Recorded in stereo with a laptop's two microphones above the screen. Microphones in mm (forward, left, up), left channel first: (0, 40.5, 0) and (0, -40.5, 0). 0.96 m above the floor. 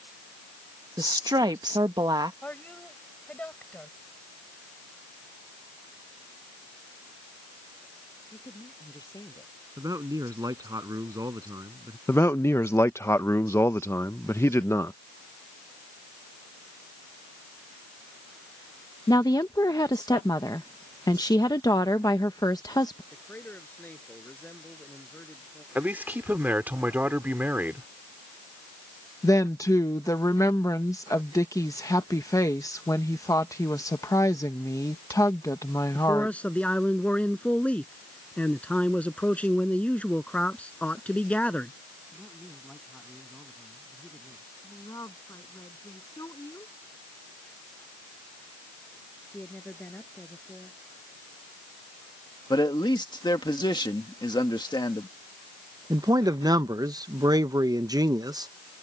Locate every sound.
1.0 s a woman speaking: 55° right (ahead or behind)
2.4 s a woman speaking: 20° left (ahead or behind)
8.3 s a woman speaking: 50° left (ahead or behind)
9.8 s a man speaking: 50° right (ahead or behind)
12.1 s a man speaking: 30° left (ahead or behind)
19.1 s a woman speaking: 50° left (ahead or behind)
23.1 s a man speaking: 25° left (ahead or behind)
25.8 s a man speaking: 20° right (ahead or behind)
29.2 s a woman speaking: 40° left (ahead or behind)
36.0 s a man speaking: 15° left (ahead or behind)
42.1 s a man speaking: 5° right (ahead or behind)
44.6 s a woman speaking: 40° left (ahead or behind)
49.3 s a woman speaking: 20° left (ahead or behind)
52.5 s a man speaking: 60° left (ahead or behind)
55.9 s a man speaking: 50° right (ahead or behind)